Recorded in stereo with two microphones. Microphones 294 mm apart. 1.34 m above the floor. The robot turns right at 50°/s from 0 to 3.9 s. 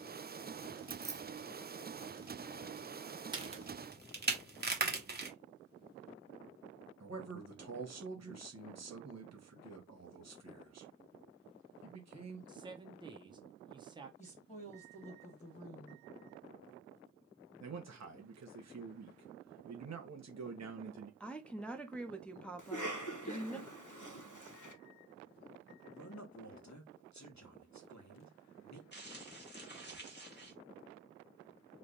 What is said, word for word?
However, the tall soldier seemed suddenly to forget all those fears. He became... Seven days, he sat... He spoils the look of the room. They want to hide because they feel weak. They do not want to go down into the... I cannot agree with you, Papa. No. Run up, Walter, Sir John exclaimed.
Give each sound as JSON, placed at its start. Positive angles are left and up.
{"t": 0.9, "sound": "keys jangling", "side_deg": -15, "distance_m": 0.7}
{"t": 3.3, "sound": "a crack", "side_deg": -15, "distance_m": 0.9}
{"t": 7.0, "sound": "a man speaking", "side_deg": -60, "distance_m": 1.2}
{"t": 12.5, "sound": "a man speaking", "side_deg": -15, "distance_m": 0.6}
{"t": 14.2, "sound": "a woman speaking", "side_deg": 25, "distance_m": 1.5}
{"t": 17.6, "sound": "a man speaking", "side_deg": -65, "distance_m": 0.6}
{"t": 21.2, "sound": "a woman speaking", "side_deg": 5, "distance_m": 0.7}
{"t": 22.6, "sound": "a cough", "side_deg": 85, "distance_m": 0.8}
{"t": 25.9, "sound": "a man speaking", "side_deg": 70, "distance_m": 1.0}
{"t": 28.9, "sound": "crumpling", "side_deg": 35, "distance_m": 1.1}